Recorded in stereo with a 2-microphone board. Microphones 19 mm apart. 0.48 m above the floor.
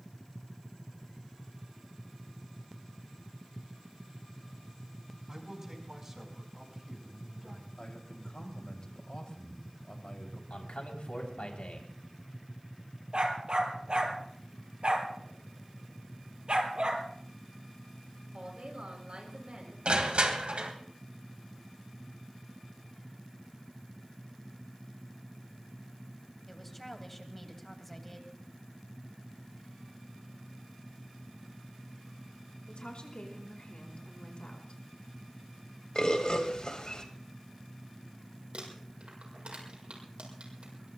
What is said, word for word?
I will take my supper up here in the dining. I have been complimented often on my on coming forth by day. All day long, like the men. It was childish of me to talk as I did. Natasha gave him her hand and went out.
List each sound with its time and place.
5.3 s a man speaking: 20° right (ahead or behind), 5 m; by 7.7 s centre (ahead or behind), 4 m
7.8 s a man speaking: 50° left (ahead or behind), 2.5 m
10.5 s a man speaking: 65° left (ahead or behind), 3.5 m
13.1 s a dog barking: 60° right (ahead or behind), 2.5 m
18.3 s a woman speaking: 65° right (ahead or behind), 5.5 m
19.9 s crushing: 70° right (ahead or behind), 2.5 m
26.5 s a woman speaking: 10° left (ahead or behind), 2.5 m
32.7 s a woman speaking: 65° left (ahead or behind), 4.5 m
36.0 s a bird: 40° left (ahead or behind), 2 m
38.5 s crumpling: 75° right (ahead or behind), 5 m